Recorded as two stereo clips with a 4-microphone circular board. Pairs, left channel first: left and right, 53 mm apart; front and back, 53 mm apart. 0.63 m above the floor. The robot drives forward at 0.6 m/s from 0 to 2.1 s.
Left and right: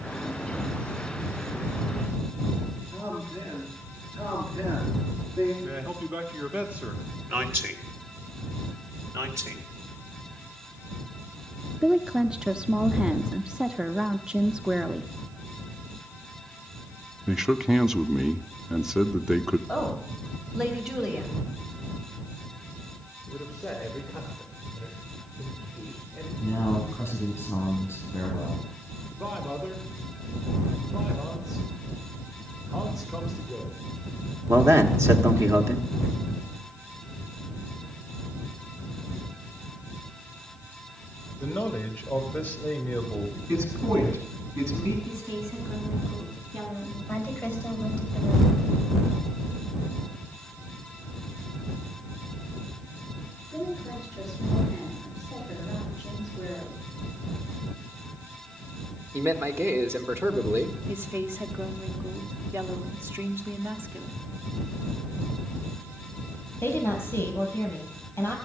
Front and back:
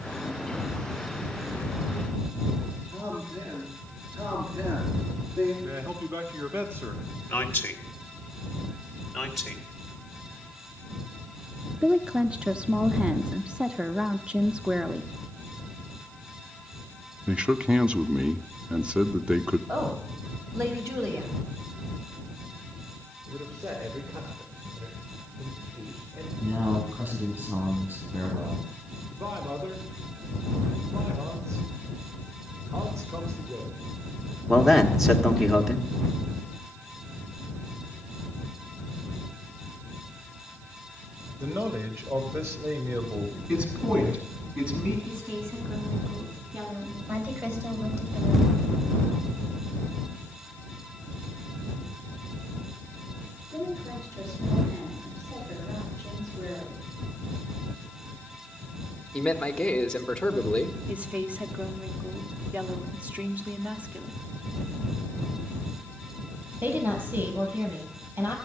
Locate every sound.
2.9 s a man speaking: 140° right, 7.5 m
5.6 s a man speaking: 150° right, 1.2 m
7.3 s a man speaking: 55° right, 1.5 m
9.1 s a man speaking: 90° right, 2 m
11.8 s a woman speaking: 140° right, 0.6 m
17.3 s a man speaking: 155° right, 0.5 m
19.7 s a woman speaking: 170° right, 2.5 m
23.3 s a man speaking: 175° left, 2 m
26.4 s a man speaking: 135° left, 4 m
29.1 s a man speaking: 175° right, 2.0 m
34.5 s a man speaking: 95° right, 1.3 m
41.4 s a man speaking: 150° left, 1.7 m
43.5 s a man speaking: 115° right, 5.5 m
45.0 s a woman speaking: 140° right, 6 m
47.1 s a woman speaking: 160° left, 4 m
53.5 s a woman speaking: 175° left, 9.5 m
59.1 s a man speaking: 70° right, 1.2 m
60.9 s a woman speaking: 125° right, 1.2 m
66.6 s a woman speaking: 135° left, 4 m